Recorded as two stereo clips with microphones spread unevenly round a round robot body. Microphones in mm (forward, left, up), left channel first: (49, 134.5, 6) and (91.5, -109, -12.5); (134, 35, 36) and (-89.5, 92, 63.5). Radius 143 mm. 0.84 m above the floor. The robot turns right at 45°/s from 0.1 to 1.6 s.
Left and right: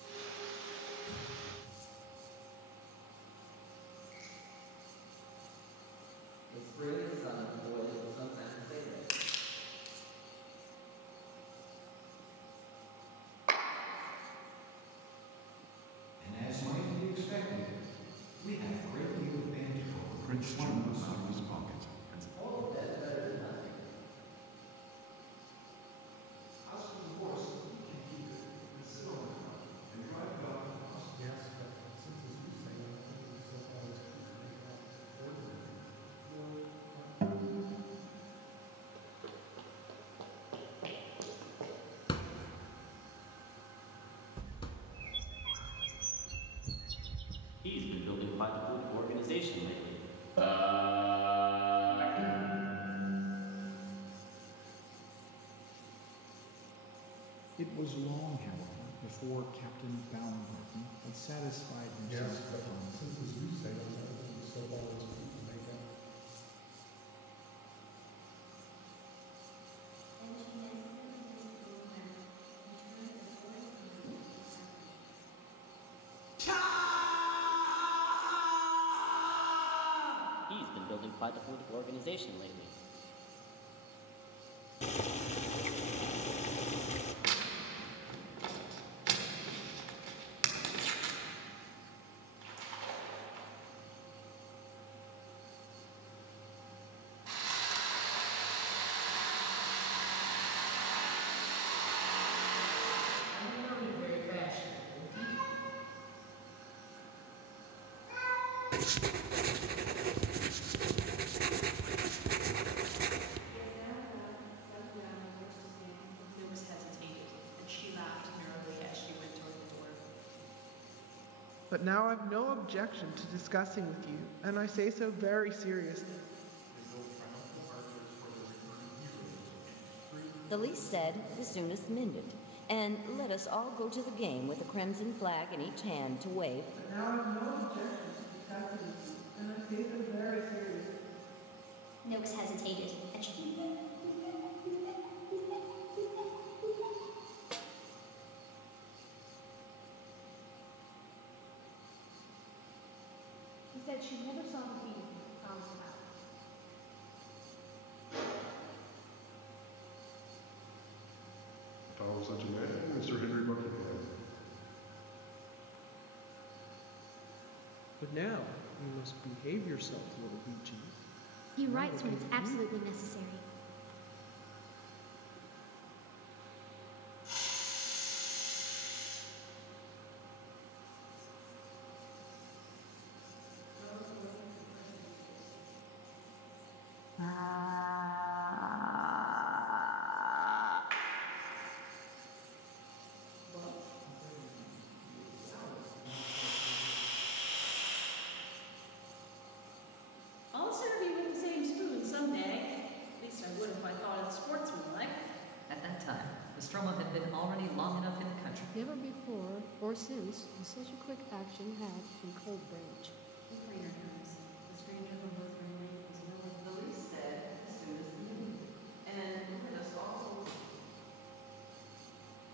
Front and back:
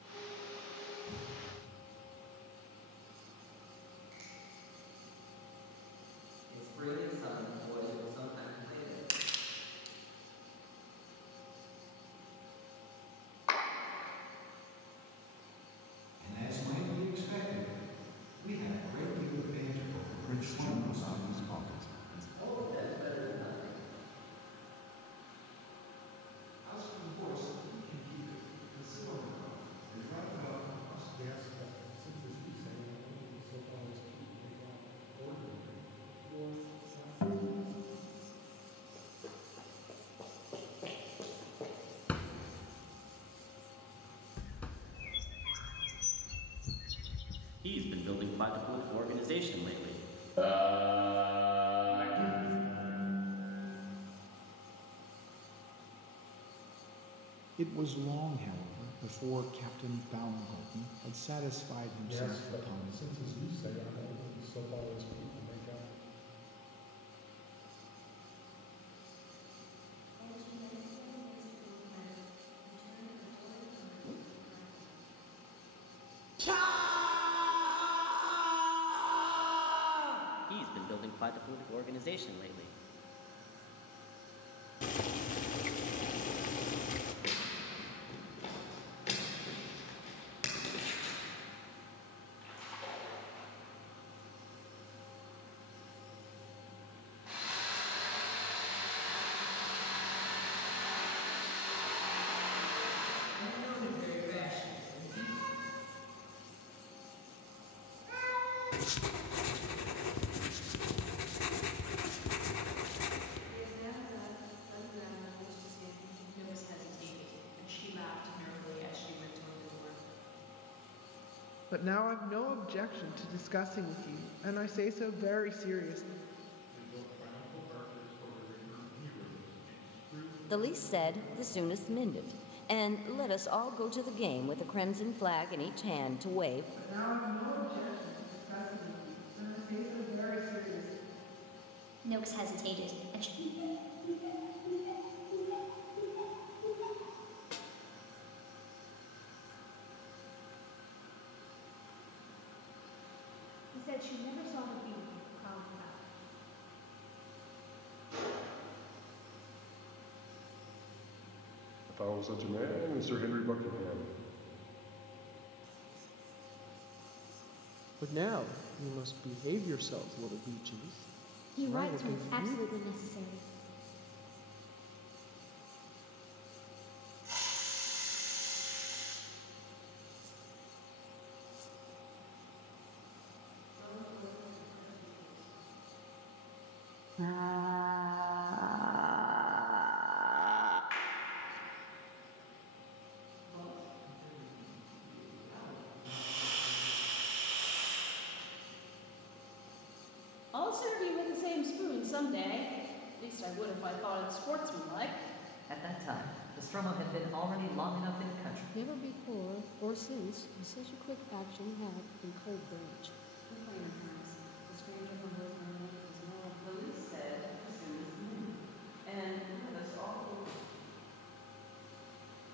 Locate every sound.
1.1 s an explosion: 100° left, 2.5 m; by 1.5 s 115° left, 2.5 m
4.1 s a finger snap: 175° right, 6 m
6.5 s a man speaking: 160° left, 6 m
9.1 s crushing: 100° left, 1.9 m
13.5 s a clap: 25° right, 2.5 m
16.2 s a man speaking: 170° right, 6 m
20.1 s a man speaking: 85° right, 1.3 m
22.4 s a man speaking: 175° left, 6 m
26.6 s a man speaking: 150° left, 5 m
31.1 s a man speaking: 135° right, 3 m
37.2 s a guitar: 20° right, 1.9 m
39.0 s running footsteps: 100° right, 1.0 m; by 41.8 s 95° right, 2.5 m
42.1 s a thud: 80° left, 0.8 m
44.4 s a bird: 15° right, 0.6 m
47.6 s a man speaking: 130° left, 1.5 m
50.4 s a scream: 110° right, 3 m
52.1 s a piano: 170° left, 6.5 m
57.6 s a man speaking: 120° left, 0.6 m
62.1 s a man speaking: 55° left, 3 m
64.8 s chewing: 115° left, 1.2 m
70.2 s a woman speaking: 45° right, 5.5 m
74.0 s writing: 155° left, 6 m
76.4 s a scream: 95° left, 2 m
80.5 s a man speaking: 30° left, 0.9 m
84.8 s boiling: 45° left, 0.7 m
87.2 s tearing paper: 80° right, 1.4 m
92.4 s a splash: 100° right, 2 m
97.3 s sawing: 110° right, 2.5 m
103.3 s a woman speaking: 15° left, 5.5 m
105.1 s a cat meowing: 170° left, 6 m
108.7 s writing: 30° right, 0.6 m
113.5 s a woman speaking: 160° left, 3.5 m
116.3 s a woman speaking: 55° right, 2.5 m
121.7 s a woman speaking: 50° right, 0.6 m
126.7 s a man speaking: 80° right, 3 m
130.5 s a woman speaking: 35° left, 0.5 m
136.8 s a woman speaking: straight behind, 5 m
142.0 s a woman speaking: 135° left, 1.4 m
143.4 s laughter: 15° right, 3.5 m
147.5 s a snare drum: 10° left, 1.0 m
153.7 s a woman speaking: 30° left, 1.5 m
158.1 s a gunshot: 170° right, 6.5 m
161.9 s a man speaking: 90° left, 1.6 m
168.0 s a woman speaking: 95° left, 0.6 m
171.6 s a woman speaking: 75° right, 0.7 m
177.2 s a hiss: 90° left, 2.5 m
183.8 s a woman speaking: 155° left, 6.5 m
187.2 s frying: 105° left, 0.7 m
190.9 s a clap: 55° right, 3 m
193.5 s a man speaking: 165° right, 2.5 m
196.1 s a hiss: 155° left, 1.8 m
200.5 s a woman speaking: 55° left, 1.8 m
205.7 s a man speaking: 110° right, 1.6 m
208.7 s a woman speaking: straight ahead, 0.7 m
213.5 s a woman speaking: 55° left, 2.5 m
216.6 s a woman speaking: 115° right, 2.5 m
220.5 s a snare drum: 100° right, 1.8 m